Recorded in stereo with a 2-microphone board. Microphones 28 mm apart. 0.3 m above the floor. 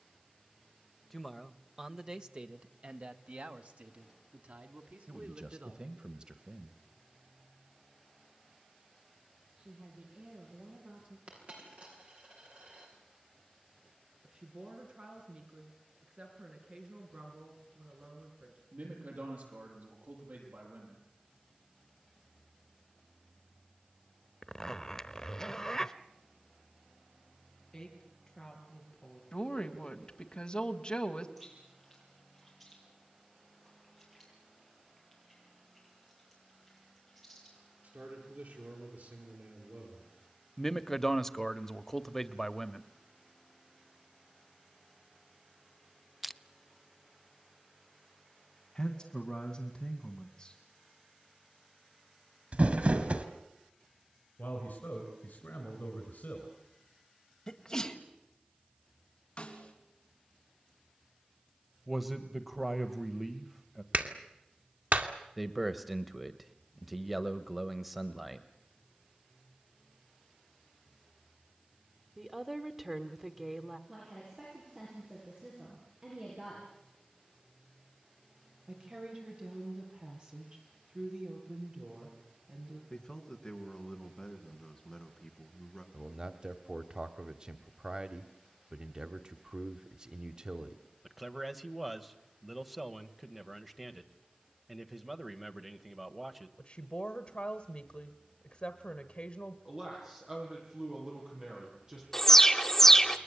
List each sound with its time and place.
1.1 s a man speaking: 5° left (ahead or behind), 1.0 m; by 5.9 s 65° right (ahead or behind), 3 m
5.1 s a man speaking: 30° right (ahead or behind), 1.3 m
9.6 s a woman speaking: 50° right (ahead or behind), 8 m
11.3 s a dropped coin: 45° right (ahead or behind), 8.5 m
14.2 s a woman speaking: 40° right (ahead or behind), 4.5 m
18.7 s a man speaking: 70° right (ahead or behind), 8.5 m
24.4 s a zipper: 15° left (ahead or behind), 0.8 m
27.7 s a woman speaking: 15° left (ahead or behind), 6 m
29.3 s a woman speaking: 30° left (ahead or behind), 1.8 m
31.4 s chewing: centre (ahead or behind), 8.5 m
37.8 s a man speaking: 80° right, 7.5 m
40.6 s a man speaking: 10° left (ahead or behind), 0.9 m
46.2 s crushing: centre (ahead or behind), 0.5 m
48.8 s a man speaking: 25° left (ahead or behind), 2 m
52.5 s crumpling: 55° right (ahead or behind), 2 m
54.4 s a man speaking: 65° left (ahead or behind), 4 m
57.5 s a sneeze: 20° left (ahead or behind), 1.9 m
59.4 s a snare drum: 35° left (ahead or behind), 3.5 m
61.9 s a man speaking: 5° right (ahead or behind), 1.3 m
63.9 s a clap: 65° right (ahead or behind), 2.0 m
65.4 s a man speaking: centre (ahead or behind), 1.0 m
72.2 s a woman speaking: 10° right (ahead or behind), 1.1 m
73.9 s a woman speaking: 25° right (ahead or behind), 8 m
78.7 s a woman speaking: 30° right (ahead or behind), 7.5 m
82.9 s a man speaking: 15° left (ahead or behind), 3.5 m
85.9 s a man speaking: 30° right (ahead or behind), 1.1 m
91.0 s a man speaking: 5° right (ahead or behind), 1.5 m
96.6 s a woman speaking: 40° left (ahead or behind), 1.2 m
99.7 s a man speaking: 20° right (ahead or behind), 10 m
102.1 s an alarm: 15° left (ahead or behind), 1.2 m